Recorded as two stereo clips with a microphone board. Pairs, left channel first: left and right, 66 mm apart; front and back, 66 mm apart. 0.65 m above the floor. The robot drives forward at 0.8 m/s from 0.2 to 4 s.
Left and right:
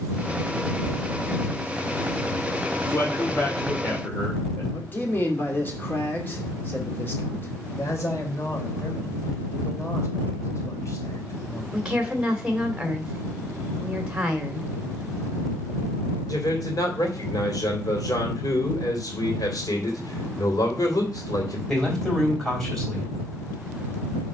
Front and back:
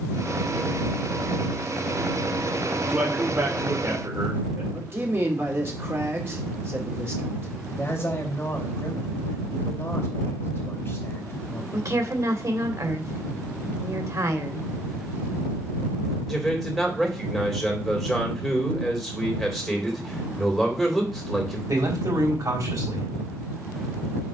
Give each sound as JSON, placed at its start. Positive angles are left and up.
{"t": 2.9, "sound": "a man speaking", "azimuth_deg": 125, "distance_m": 1.6}
{"t": 4.7, "sound": "a man speaking", "azimuth_deg": 140, "distance_m": 2.5}
{"t": 7.7, "sound": "a man speaking", "azimuth_deg": 50, "distance_m": 3.0}
{"t": 11.7, "sound": "a woman speaking", "azimuth_deg": -165, "distance_m": 2.0}
{"t": 16.3, "sound": "a man speaking", "azimuth_deg": 90, "distance_m": 3.0}
{"t": 21.7, "sound": "a man speaking", "azimuth_deg": 175, "distance_m": 4.5}